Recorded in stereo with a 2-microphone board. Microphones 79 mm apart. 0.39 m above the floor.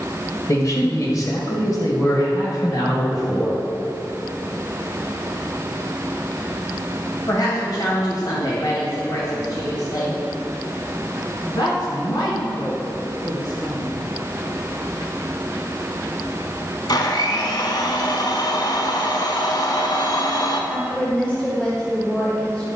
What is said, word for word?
They should be exactly as they were half an hour before. Perhaps we'll challenge you Sunday by adding some prices to you display. That's mighty good for this one. After the minister led to the war against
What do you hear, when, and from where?
0.5 s a man speaking: 45° left (ahead or behind), 1.6 m; by 3.6 s 50° left (ahead or behind), 3 m
7.3 s a woman speaking: 55° left (ahead or behind), 1.8 m
11.4 s a woman speaking: 60° left (ahead or behind), 3.5 m
16.9 s a blender: 65° left (ahead or behind), 1.0 m
20.7 s a woman speaking: 15° left (ahead or behind), 1.6 m